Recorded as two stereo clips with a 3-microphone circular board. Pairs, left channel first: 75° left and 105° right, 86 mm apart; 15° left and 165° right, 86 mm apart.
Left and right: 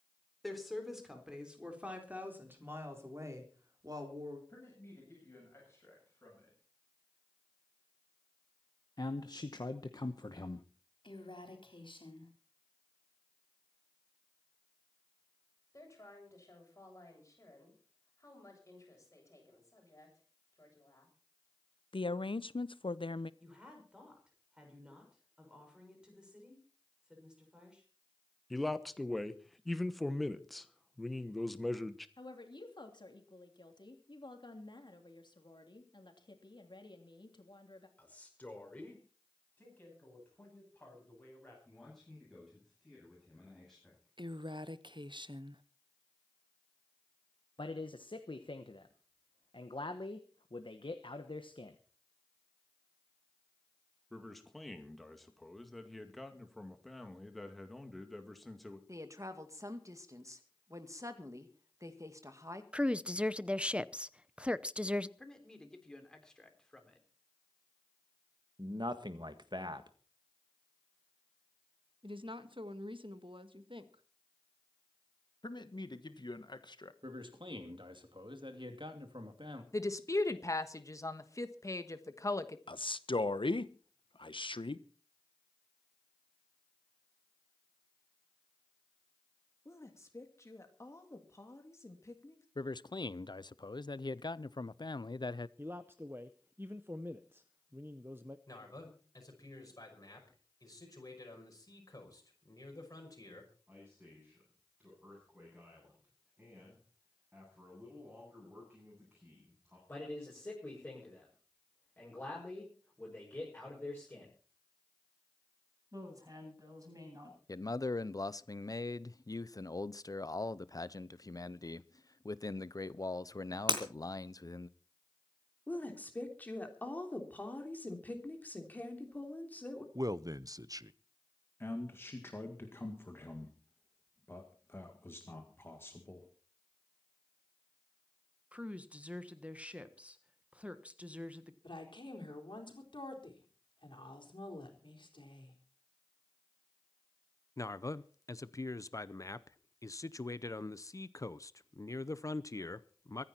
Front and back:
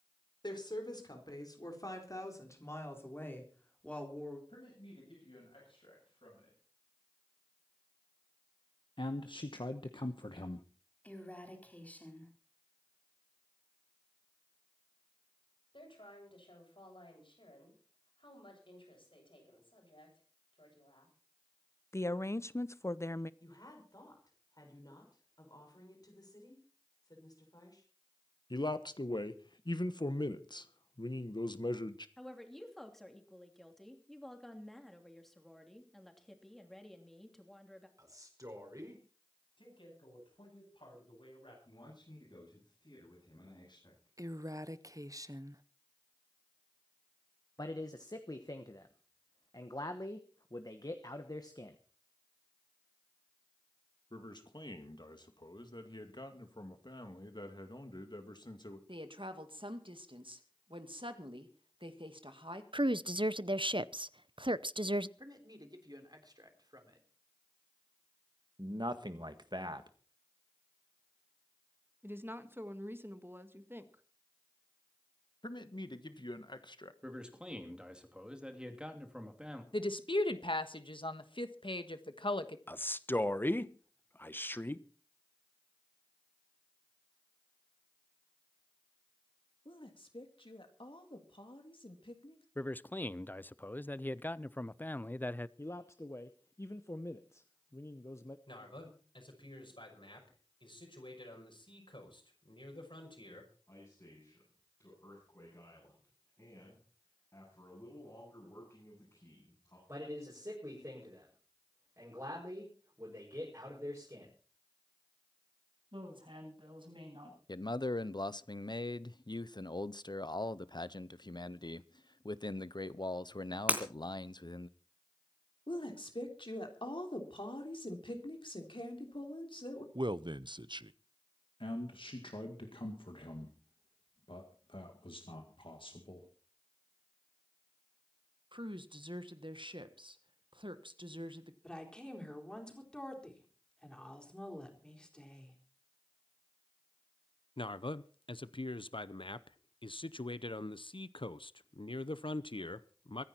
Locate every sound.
0.4 s a woman speaking: 15° right, 4.5 m; by 4.4 s 65° right, 3.5 m
4.5 s a man speaking: 15° left, 8.5 m
9.0 s a man speaking: 35° left, 1.0 m
11.0 s a woman speaking: 90° left, 4 m
15.7 s a woman speaking: 20° left, 8.5 m
21.9 s a woman speaking: 75° left, 0.7 m
23.4 s a woman speaking: 25° right, 6.5 m
28.5 s a man speaking: 15° right, 1.1 m
32.2 s a woman speaking: 100° left, 3 m
38.0 s a man speaking: 145° left, 5 m
39.6 s a man speaking: 5° left, 10 m
41.6 s a man speaking: 10° right, 9.5 m
44.2 s a woman speaking: 120° right, 0.8 m
47.6 s a man speaking: 60° left, 1.1 m
54.1 s a man speaking: 15° right, 2.5 m
58.9 s a woman speaking: 155° right, 2.0 m
62.7 s a woman speaking: straight behind, 0.6 m
65.2 s a man speaking: 155° left, 3.5 m
68.6 s a man speaking: 135° right, 1.6 m
72.0 s a woman speaking: 100° right, 1.4 m
75.4 s a man speaking: 45° left, 1.4 m
77.0 s a man speaking: 85° right, 2.5 m
79.7 s a woman speaking: 25° left, 1.3 m
82.7 s a man speaking: 80° left, 0.9 m
89.7 s a woman speaking: 20° left, 3 m
92.5 s a man speaking: 80° left, 0.5 m
95.6 s a man speaking: 40° right, 0.8 m
98.5 s a man speaking: 30° left, 5.5 m
103.7 s a man speaking: 30° right, 9 m
109.9 s a man speaking: 145° left, 6.5 m
115.9 s a woman speaking: 155° right, 9 m
117.5 s a man speaking: 35° left, 0.7 m
123.7 s breaking glass: 95° right, 2.5 m
125.7 s a woman speaking: 5° left, 3 m
129.9 s a man speaking: 145° right, 0.6 m
131.6 s a man speaking: 10° left, 1.9 m
138.5 s a woman speaking: straight behind, 1.4 m
141.6 s a woman speaking: 95° left, 4 m
147.6 s a man speaking: 25° left, 0.6 m